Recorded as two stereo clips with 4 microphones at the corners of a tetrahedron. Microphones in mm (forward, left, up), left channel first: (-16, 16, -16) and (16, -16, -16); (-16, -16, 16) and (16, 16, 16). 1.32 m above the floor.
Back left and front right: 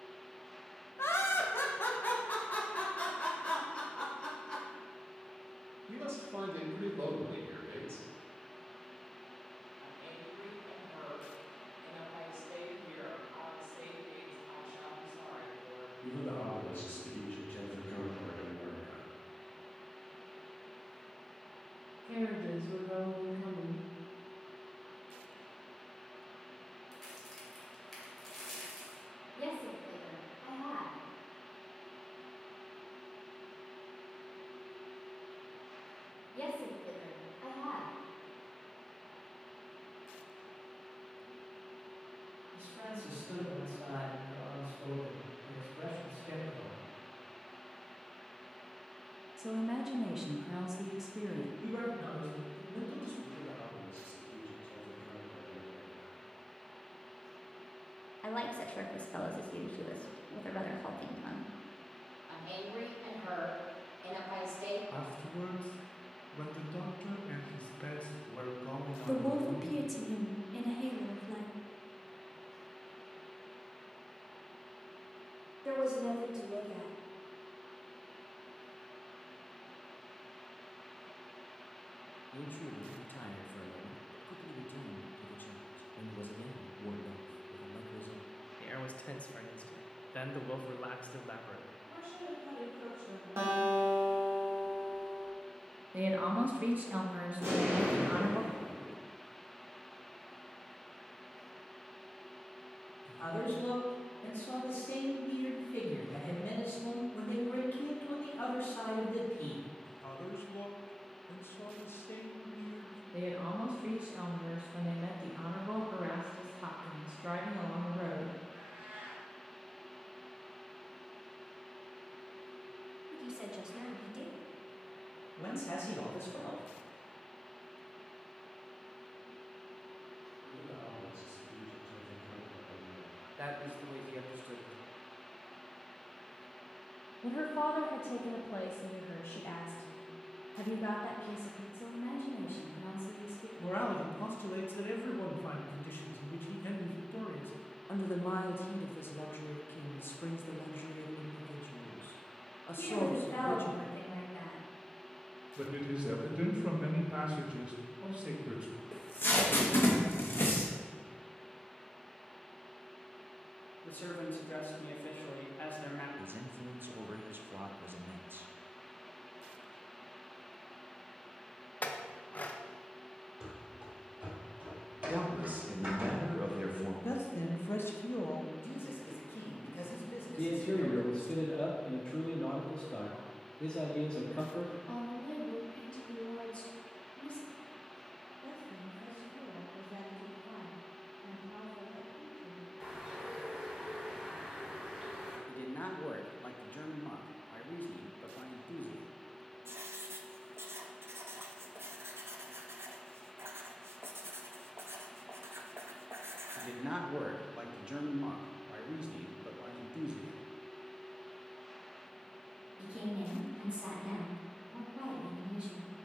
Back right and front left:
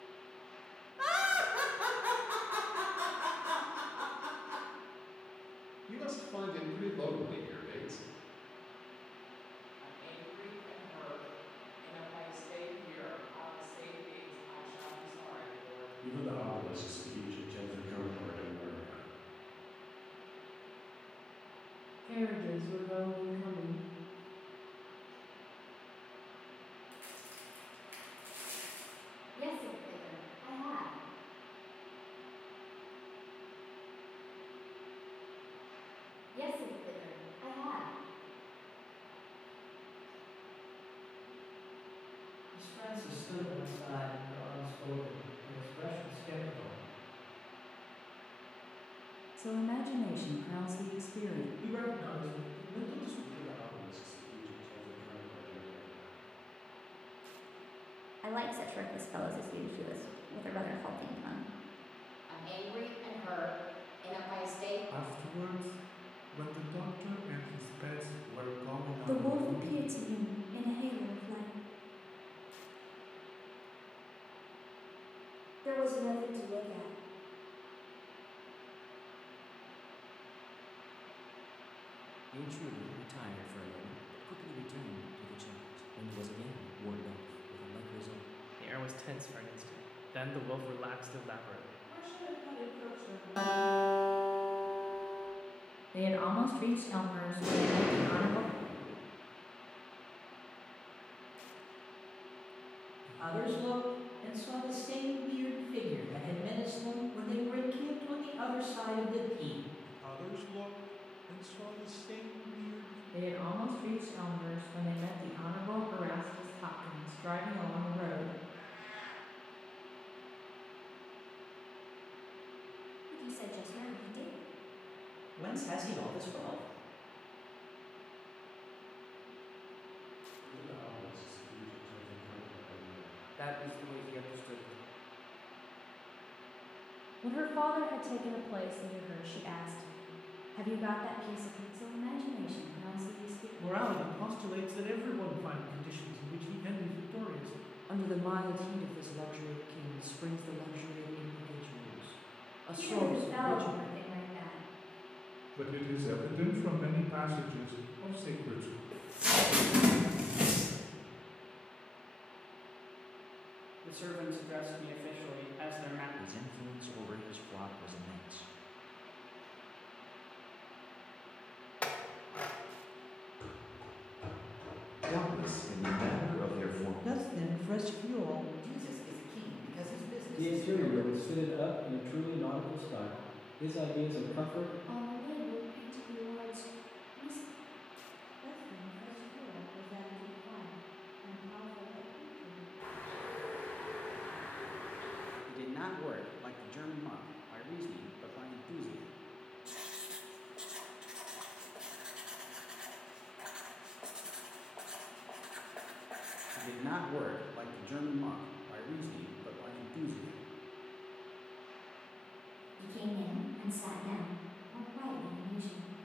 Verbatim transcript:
You must find it pretty lonely here, Bates. I'm angry and hurt, and if I stay here, I'll say things I shall be sorry for. You were the obelisk speech of Jennifer Conrad in America. Carriages were going and coming. Yes, Sir Baker, I have. Yes, Sir Baker, I have. Miss Frances stood at my side in her unspoken, her expression skeptical. So imagination crowds the experience. We recognize that the mental disorder of the obelisks that we just told the current. I like such reckless fellows as you, she was, with a rather halting tongue. I'm angry and hurt, and if I stay... Afterwards, when the doctor and his pets were going on... The wolf appeared to him in a halo of light. There was nothing to look at. The intruder retired for a moment, but quickly returned to the charge, and was again warded off with a like result. The air was tense for an instant. Then the wolf relaxed elaborately. Where should I put it closer? They had almost reached Elmhurst when they met the Honorable. Others looked and saw the same weird figure that had menaced them when they were encamped on the other side of the peak. Others looked and saw the same weird. They had almost reached Elmhurst when they met the Honorable Erastus Hopkins driving along the road. You said just now he did. Whence has he all this wealth? That was the way he understood it. When her father had taken a place near her, she asked, "Have you got that piece of pencil? Imagination crowds the experience." Morality postulates that everyone finds conditions in which he can be victorious. Under the mild heat of this luxury of kings springs the luxury of individuals. A source of which like that. But it is evident from many passages of sacred scripture. The servants addressed me officially as their master. His influence over his flock was immense. Doubtless in the matter of their form. Thus then, fresh fuel. Jesus is king because his business. The interior was fitted up in a truly nautical style. His ideas of comfort. On the label painted the words, "Miss." Thus then, fresh fuel was that of the fire and powerful. It did not work like the German monk by reasoning, but by enthusiasm. It did not work like the German monk by reasoning, but by enthusiasm. He came in and sat down, more quietly than usual.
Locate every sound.
1.0 s laughter: 125° left, 0.8 m; by 4.6 s 70° left, 2.5 m
5.9 s a man speaking: 60° right, 1.6 m
9.8 s a woman speaking: 65° right, 2.5 m
16.0 s a man speaking: 115° left, 1.3 m
22.0 s a woman speaking: 45° right, 1.2 m
26.9 s a crack: 55° left, 1.9 m
29.4 s a woman speaking: 65° left, 2 m
36.3 s a woman speaking: 75° left, 2 m
42.5 s a man speaking: 15° right, 2.5 m
49.4 s a woman speaking: 125° right, 0.6 m
51.6 s a man speaking: 25° right, 2.5 m
53.2 s a man speaking: 140° left, 1.9 m
58.2 s a woman speaking: 80° left, 0.7 m
62.3 s a woman speaking: 45° right, 2.5 m
64.9 s a man speaking: 75° left, 1.0 m
69.1 s a woman speaking: 45° left, 0.9 m
75.7 s a woman speaking: 30° left, 1.0 m
82.3 s a man speaking: 130° left, 0.6 m
88.6 s a man speaking: 100° left, 0.5 m
91.9 s a woman speaking: 15° right, 1.4 m
93.4 s a guitar: 45° right, 1.4 m
95.9 s a woman speaking: 95° right, 0.9 m
97.4 s an explosion: 35° right, 2.5 m
103.0 s a man speaking: 100° left, 2.5 m
109.8 s a man speaking: 130° left, 0.8 m
113.1 s a woman speaking: 15° left, 0.7 m
118.5 s a cat meowing: 30° right, 2 m
123.1 s a woman speaking: 115° right, 1.0 m
125.4 s a man speaking: 150° left, 1.3 m
130.4 s a man speaking: 65° right, 2.0 m
133.4 s a man speaking: 90° right, 0.8 m
137.2 s a woman speaking: 130° left, 0.6 m
141.7 s a woman speaking: 120° left, 0.9 m
143.6 s a man speaking: 105° left, 1.0 m
147.9 s a woman speaking: 105° left, 0.8 m
152.8 s a woman speaking: 110° left, 1.8 m
155.6 s a man speaking: 15° left, 1.1 m
158.9 s tape being pulled: 110° left, 1.1 m
163.8 s a man speaking: 95° left, 1.1 m
166.2 s a man speaking: 10° right, 0.6 m
171.8 s a clink: 175° left, 0.5 m
173.4 s running footsteps: 100° right, 1.9 m; by 176.1 s 65° right, 2.5 m
175.1 s a man speaking: 85° right, 1.0 m
177.0 s a woman speaking: 115° left, 0.8 m
178.6 s a man speaking: 110° left, 1.3 m
180.4 s a man speaking: 155° right, 0.7 m
184.9 s a woman speaking: 75° left, 1.7 m
188.4 s a woman speaking: 5° right, 0.9 m
192.8 s a bird: 115° right, 1.8 m
195.5 s a man speaking: 165° left, 0.7 m
199.7 s writing: 25° right, 0.5 m
206.6 s a man speaking: 20° left, 0.8 m
212.8 s a woman speaking: 20° left, 2 m